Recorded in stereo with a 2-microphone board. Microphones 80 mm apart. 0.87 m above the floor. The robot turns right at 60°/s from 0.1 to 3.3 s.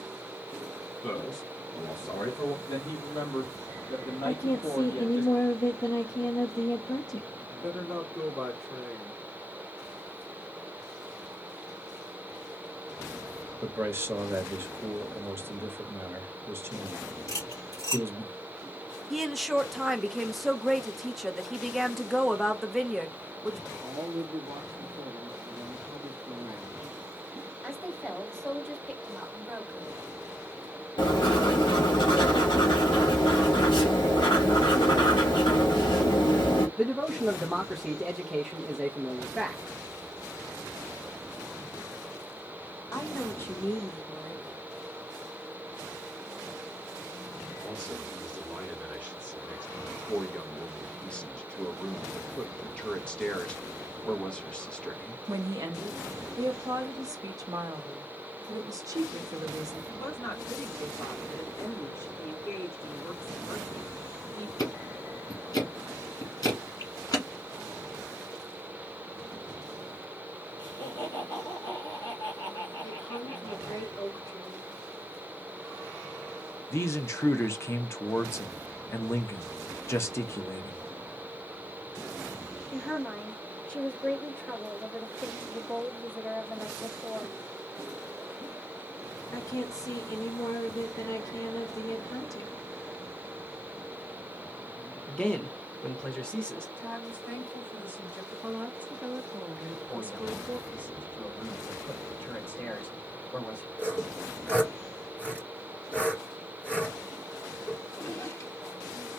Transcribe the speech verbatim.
Those. Well, sorry for what, that he remembered that the night before. I can't see any just, more of it than I can of the Atlantic. Better not go by train. But Bryce saw that his cool, almost indifferent manner was changing. He was. He in a short time became so great a teacher that he began to go about the vineyard, which all would be watching for them as they fell, the soldiers picked them up and broke them. The devotion of democracy to education is a familiar fact. I know what you mean, Leroy. Also, he's delighted that I should sit next to a poor young woman hastened to a room at the foot of the turret stairs. Where was her sister? When he ended, they applauded his speech mildly, for it was chiefly for the reason it was not fitting to a father that an enemy should be engaged in works of mercy. These intruders came towards him, and Lincoln, gesticulating. In her mind, she was greatly troubled over the fate of the bold visitor of the night before. I can't see any more of it than I can of the Atlantic. Again, when pleasure ceases. I was thankful for the subject of Palazzo della Torre, or school fortresses to a room at the foot of the turret stairs. Where was he?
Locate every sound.
1.0 s a man speaking: 10° left, 1.0 m; by 2.5 s 100° left, 1.0 m
2.6 s a man speaking: 75° left, 1.3 m; by 5.2 s 115° left, 1.3 m
4.2 s a woman speaking: 45° left (ahead or behind), 0.5 m
7.6 s a man speaking: 5° left (ahead or behind), 1.6 m
13.6 s a man speaking: 30° right (ahead or behind), 0.9 m
17.3 s cutlery clinking: 45° left (ahead or behind), 2.5 m
19.1 s a woman speaking: centre (ahead or behind), 0.7 m
23.8 s a man speaking: 50° right (ahead or behind), 0.9 m
27.6 s a woman speaking: 5° left (ahead or behind), 2 m
31.0 s writing: 85° left, 1.2 m
36.8 s a man speaking: 5° right (ahead or behind), 0.7 m
42.9 s a woman speaking: 30° left (ahead or behind), 0.6 m
47.6 s a man speaking: 10° left (ahead or behind), 2 m
49.9 s a man speaking: 10° left (ahead or behind), 0.9 m
55.3 s a woman speaking: 50° right (ahead or behind), 1.1 m
59.9 s a woman speaking: 35° left (ahead or behind), 1.7 m
64.6 s ticking: 60° left (ahead or behind), 1.3 m
70.6 s laughter: 60° left (ahead or behind), 1.3 m
72.8 s a woman speaking: 55° left (ahead or behind), 1.6 m
76.7 s a man speaking: 35° left (ahead or behind), 0.7 m
82.7 s a woman speaking: 15° left (ahead or behind), 1.6 m
89.3 s a woman speaking: 45° left (ahead or behind), 1.0 m
95.1 s a man speaking: 15° left (ahead or behind), 0.7 m
96.8 s a woman speaking: 25° left (ahead or behind), 2.5 m
98.3 s a woman speaking: 20° right (ahead or behind), 0.8 m
99.7 s a man speaking: 30° left (ahead or behind), 1.8 m
103.8 s sawing: 15° left (ahead or behind), 2 m
107.9 s a drawer: 35° left (ahead or behind), 1.1 m